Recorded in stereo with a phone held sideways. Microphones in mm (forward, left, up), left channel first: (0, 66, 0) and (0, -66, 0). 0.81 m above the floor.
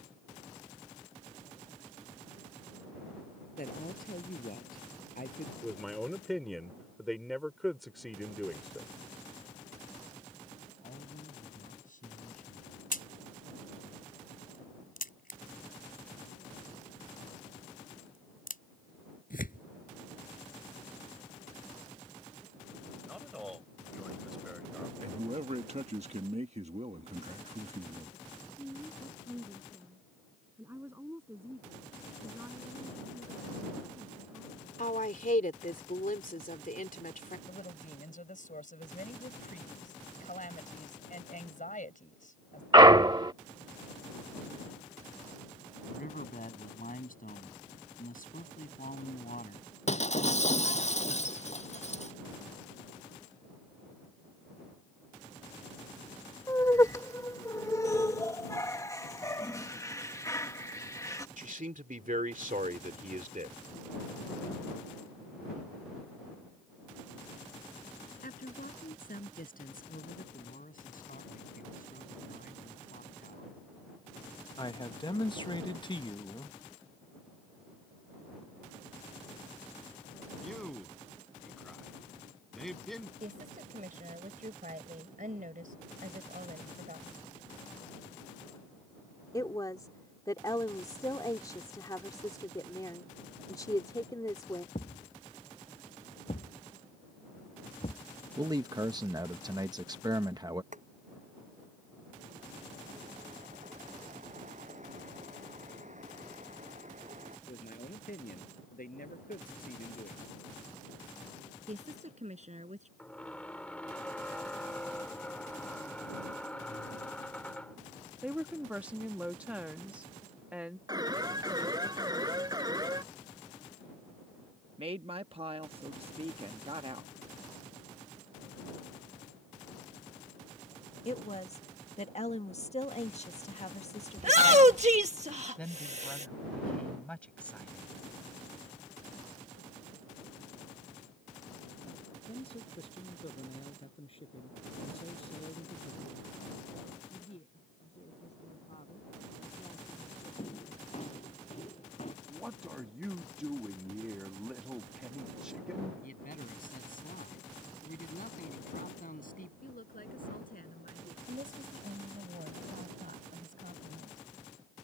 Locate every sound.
3.6 s a woman speaking: 85° left
5.6 s a man speaking: centre (ahead or behind)
10.8 s a man speaking: 70° left (ahead or behind)
12.9 s a crack: 85° left
19.3 s tearing paper: 85° left
23.0 s a man speaking: 5° right (ahead or behind)
25.0 s a man speaking: 50° right (ahead or behind)
28.6 s a woman speaking: 15° right (ahead or behind)
34.8 s a woman speaking: 75° left (ahead or behind)
37.5 s a woman speaking: 70° left (ahead or behind)
42.7 s a clunk: 30° right (ahead or behind)
45.9 s a man speaking: 75° left (ahead or behind)
49.9 s breaking glass: 55° left (ahead or behind)
56.5 s laughter: 20° left (ahead or behind)
61.4 s a man speaking: 70° right (ahead or behind)
68.2 s a woman speaking: 85° left
70.3 s a man speaking: 80° left
74.6 s a man speaking: 35° left (ahead or behind)
80.4 s a man speaking: centre (ahead or behind)
83.2 s a woman speaking: 70° right (ahead or behind)
89.3 s a woman speaking: 25° left (ahead or behind)
94.8 s a thud: 50° left (ahead or behind)
98.4 s a man speaking: 30° right (ahead or behind)
100.7 s boiling: 60° right (ahead or behind)
107.5 s a man speaking: 85° left
111.7 s a woman speaking: 55° right (ahead or behind)
113.0 s a squeak: 10° left (ahead or behind)
118.2 s a woman speaking: 10° right (ahead or behind)
120.9 s an alarm: 30° right (ahead or behind)
124.8 s a woman speaking: 45° right (ahead or behind)
131.1 s a woman speaking: 50° left (ahead or behind)
134.2 s a shout: 55° right (ahead or behind)
135.6 s a woman speaking: 10° left (ahead or behind)
142.3 s a man speaking: 40° left (ahead or behind)
147.1 s a woman speaking: 50° left (ahead or behind)
150.4 s footsteps: 50° left (ahead or behind)
152.2 s a man speaking: 5° right (ahead or behind)
156.0 s a man speaking: 75° left (ahead or behind)
159.6 s a woman speaking: 80° left
161.3 s a woman speaking: 85° right